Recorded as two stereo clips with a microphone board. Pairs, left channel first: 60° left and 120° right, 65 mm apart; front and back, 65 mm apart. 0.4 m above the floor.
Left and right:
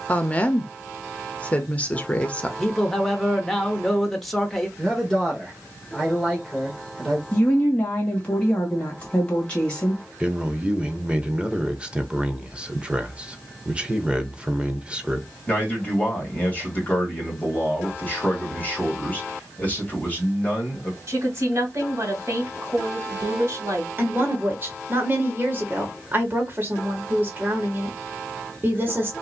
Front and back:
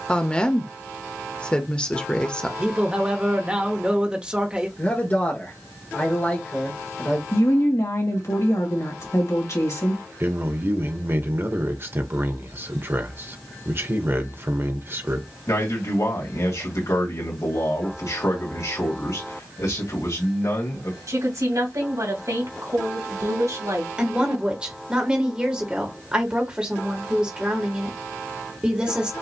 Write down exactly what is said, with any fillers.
Amen, said Missus Ray. People, however, now know that Sorka... You have a daughter. I like her, and I... You and your nine and forty Argonauts, my bold Jason. General Ewing made another extemporaneous address, which he read from manuscript. Neither do I, answered the guardian of the law with a shrug of his shoulders, as if it was none of... She could see nothing but a faint, cold, bluish light, and one of which, not many years ago, I broke for someone who was drowning in it. Be this as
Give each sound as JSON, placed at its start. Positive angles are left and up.
{"t": 0.1, "sound": "a woman speaking", "azimuth_deg": 45, "distance_m": 0.8}
{"t": 2.6, "sound": "a man speaking", "azimuth_deg": 140, "distance_m": 1.0}
{"t": 4.8, "sound": "a man speaking", "azimuth_deg": -20, "distance_m": 1.5}
{"t": 7.3, "sound": "a woman speaking", "azimuth_deg": -5, "distance_m": 1.9}
{"t": 10.2, "sound": "a man speaking", "azimuth_deg": 180, "distance_m": 0.9}
{"t": 15.5, "sound": "a man speaking", "azimuth_deg": 0, "distance_m": 2.0}
{"t": 21.1, "sound": "a woman speaking", "azimuth_deg": -160, "distance_m": 2.5}
{"t": 24.0, "sound": "a woman speaking", "azimuth_deg": -115, "distance_m": 1.5}